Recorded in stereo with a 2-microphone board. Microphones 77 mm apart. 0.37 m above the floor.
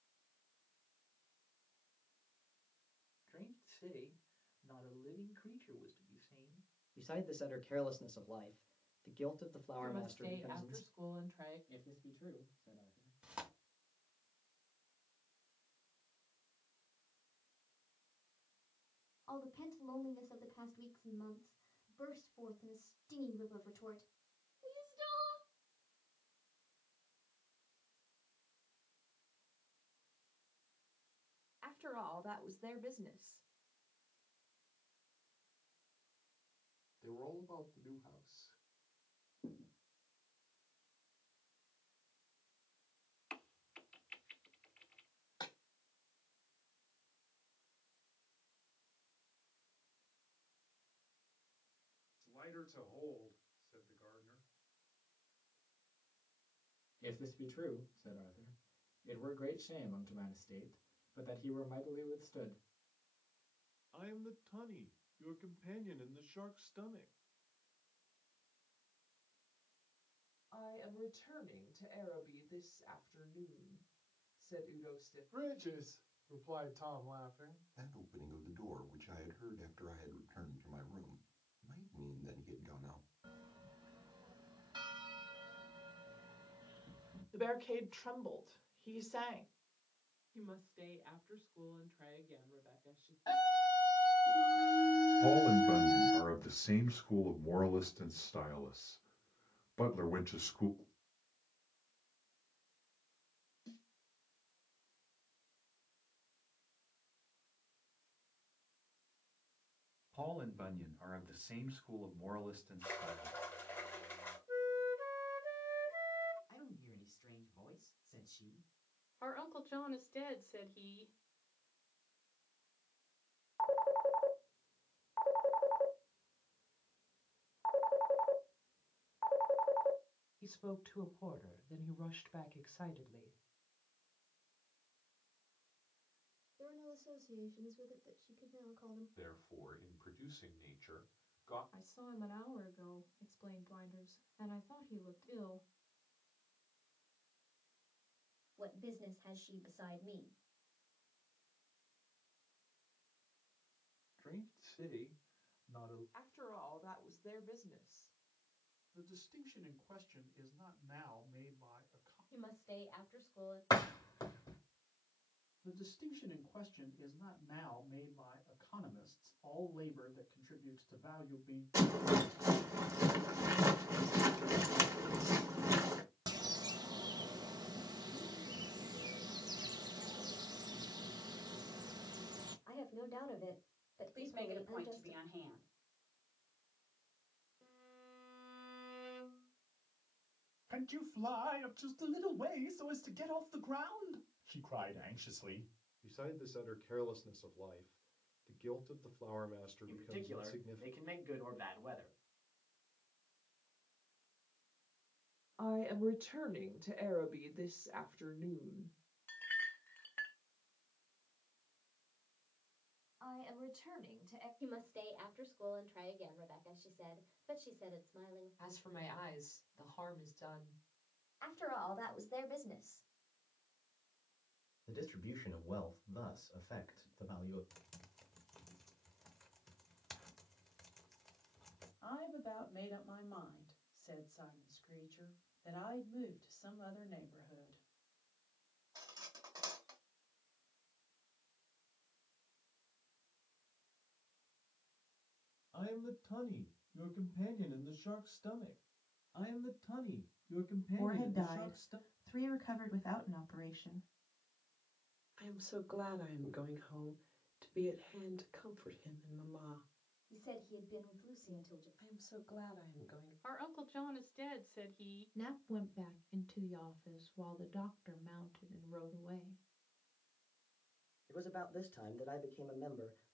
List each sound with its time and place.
3.3 s a man speaking: 35° left (ahead or behind), 1.5 m
7.0 s a man speaking: 15° left (ahead or behind), 0.9 m
9.8 s a woman speaking: 40° right (ahead or behind), 1.4 m
11.7 s a man speaking: 55° left (ahead or behind), 2.5 m
13.2 s tearing paper: 15° right (ahead or behind), 1.0 m
19.3 s a woman speaking: 45° left (ahead or behind), 1.9 m
24.6 s crying: 70° right (ahead or behind), 0.8 m
31.6 s a woman speaking: 20° right (ahead or behind), 0.8 m
37.0 s a man speaking: 60° left (ahead or behind), 2.5 m
39.4 s a thud: 75° left (ahead or behind), 1.7 m
43.3 s a crack: 10° left (ahead or behind), 0.5 m
45.4 s breaking glass: 75° left (ahead or behind), 2.5 m
52.2 s a man speaking: 60° left (ahead or behind), 2.5 m
57.0 s a man speaking: 55° left (ahead or behind), 2.5 m
63.9 s a man speaking: 15° right (ahead or behind), 0.8 m
70.5 s a woman speaking: 65° left (ahead or behind), 2.5 m
75.3 s a man speaking: 50° right (ahead or behind), 1.7 m
77.8 s a man speaking: 50° right (ahead or behind), 1.7 m
83.2 s a bell: 70° right (ahead or behind), 0.9 m
87.3 s a woman speaking: centre (ahead or behind), 1.2 m
90.3 s a woman speaking: 25° right (ahead or behind), 1.5 m
93.3 s a scream: 60° left (ahead or behind), 2 m
95.2 s a man speaking: 40° left (ahead or behind), 2 m
100.8 s writing: 70° left (ahead or behind), 2 m
103.7 s a snare drum: 60° left (ahead or behind), 1.7 m
110.1 s a man speaking: 20° right (ahead or behind), 1.4 m
112.8 s a splash: 30° left (ahead or behind), 1.0 m
114.5 s a flute: 50° right (ahead or behind), 2 m
116.5 s a man speaking: 65° left (ahead or behind), 2.5 m
119.2 s a woman speaking: 30° left (ahead or behind), 1.1 m
123.6 s a phone ringing: 25° left (ahead or behind), 0.9 m
130.4 s a woman speaking: 20° left (ahead or behind), 1.1 m
136.6 s a woman speaking: 50° right (ahead or behind), 1.9 m
139.2 s a man speaking: 60° left (ahead or behind), 2.5 m
141.7 s a woman speaking: 45° left (ahead or behind), 1.5 m
148.6 s a woman speaking: 45° right (ahead or behind), 1.2 m
154.2 s a man speaking: 50° left (ahead or behind), 1.3 m
156.1 s a woman speaking: 35° left (ahead or behind), 1.0 m
158.9 s a man speaking: 55° right (ahead or behind), 1.8 m
162.3 s a woman speaking: 40° left (ahead or behind), 1.7 m
163.7 s a door slam: 60° left (ahead or behind), 1.6 m
165.6 s a man speaking: 60° left (ahead or behind), 2.5 m
171.7 s a rattle: 45° right (ahead or behind), 1.3 m
176.3 s a bird: 60° right (ahead or behind), 0.5 m
182.7 s a woman speaking: 45° left (ahead or behind), 1.5 m
184.2 s a woman speaking: 45° right (ahead or behind), 2.0 m
187.6 s a violin: 10° right (ahead or behind), 1.4 m
190.7 s a man speaking: 60° right (ahead or behind), 1.8 m
196.0 s a man speaking: 15° left (ahead or behind), 1.3 m
199.9 s a man speaking: 35° right (ahead or behind), 1.8 m
205.6 s a woman speaking: 25° right (ahead or behind), 0.8 m
209.3 s a clink: 25° left (ahead or behind), 0.5 m
213.2 s a woman speaking: 15° right (ahead or behind), 1.6 m
214.6 s a woman speaking: 30° right (ahead or behind), 1.3 m
218.6 s a woman speaking: 45° left (ahead or behind), 1.9 m
221.4 s a woman speaking: 45° left (ahead or behind), 1.7 m
224.9 s a man speaking: 60° left (ahead or behind), 2.5 m
227.7 s typing on a keyboard: 5° left (ahead or behind), 1.0 m
232.0 s a woman speaking: 60° left (ahead or behind), 2.5 m
238.9 s cutlery clinking: 60° right (ahead or behind), 1.2 m
245.7 s a man speaking: 60° left (ahead or behind), 2.5 m
249.3 s a man speaking: 60° left (ahead or behind), 3 m
251.0 s a woman speaking: 60° left (ahead or behind), 3 m
255.4 s a woman speaking: 20° right (ahead or behind), 1.4 m
260.3 s a woman speaking: 65° left (ahead or behind), 2.5 m
262.0 s a woman speaking: 55° left (ahead or behind), 1.6 m
263.4 s a woman speaking: 20° left (ahead or behind), 0.9 m
265.4 s a woman speaking: 10° left (ahead or behind), 0.8 m
271.3 s a man speaking: 25° left (ahead or behind), 1.1 m